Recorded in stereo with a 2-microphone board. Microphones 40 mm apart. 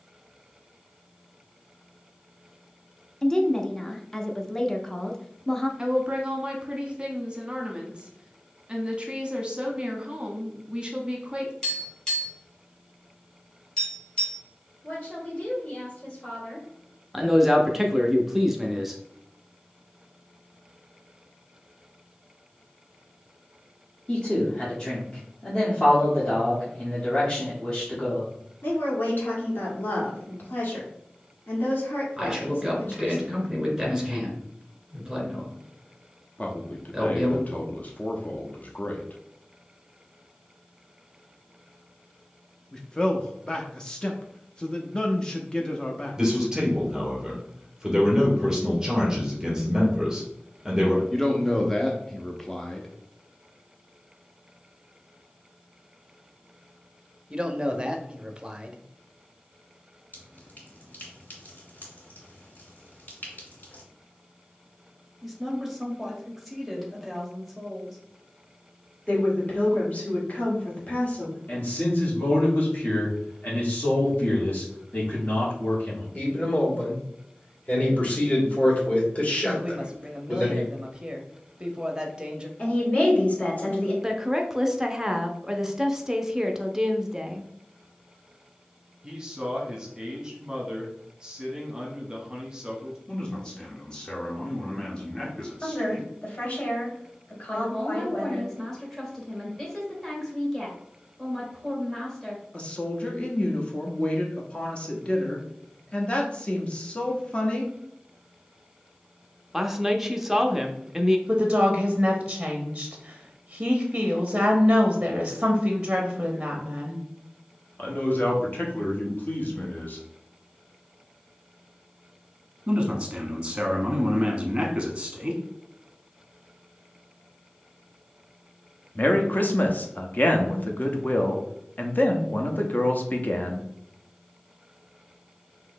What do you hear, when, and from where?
3.2 s a woman speaking: 10° left (ahead or behind), 0.7 m
5.8 s a woman speaking: 25° right (ahead or behind), 1.0 m
11.6 s tapping: 20° left (ahead or behind), 2.5 m
14.8 s a woman speaking: 25° left (ahead or behind), 2 m
17.1 s a man speaking: 10° right (ahead or behind), 0.6 m
24.1 s a man speaking: 20° left (ahead or behind), 1.3 m
28.6 s a woman speaking: 60° left (ahead or behind), 1.8 m
32.2 s a man speaking: 10° right (ahead or behind), 2.5 m
36.4 s a man speaking: 35° left (ahead or behind), 0.8 m
42.7 s a man speaking: 20° left (ahead or behind), 0.6 m
46.2 s a man speaking: 15° right (ahead or behind), 2.5 m
51.1 s a man speaking: 10° left (ahead or behind), 0.6 m
57.3 s a man speaking: 25° right (ahead or behind), 0.6 m
60.1 s dripping: 45° left (ahead or behind), 2.5 m
65.2 s a woman speaking: 5° right (ahead or behind), 1.4 m
69.1 s a woman speaking: 35° left (ahead or behind), 2 m
71.5 s a man speaking: 50° left (ahead or behind), 1.6 m
76.2 s a man speaking: 35° left (ahead or behind), 2.0 m
79.6 s a woman speaking: 20° right (ahead or behind), 0.8 m
82.6 s a woman speaking: 40° left (ahead or behind), 2.0 m
84.0 s a woman speaking: 15° right (ahead or behind), 0.6 m
89.0 s a man speaking: 20° right (ahead or behind), 1.1 m
93.1 s a man speaking: 20° left (ahead or behind), 1.2 m
95.6 s a woman speaking: 40° left (ahead or behind), 2.5 m
97.5 s a woman speaking: 10° left (ahead or behind), 1.9 m
102.5 s a woman speaking: 25° left (ahead or behind), 0.9 m
109.5 s a woman speaking: 10° right (ahead or behind), 0.6 m
111.3 s a woman speaking: 25° right (ahead or behind), 0.8 m
117.8 s a man speaking: 50° left (ahead or behind), 1.2 m
122.7 s a man speaking: 25° right (ahead or behind), 1.0 m
128.9 s a man speaking: 45° left (ahead or behind), 0.8 m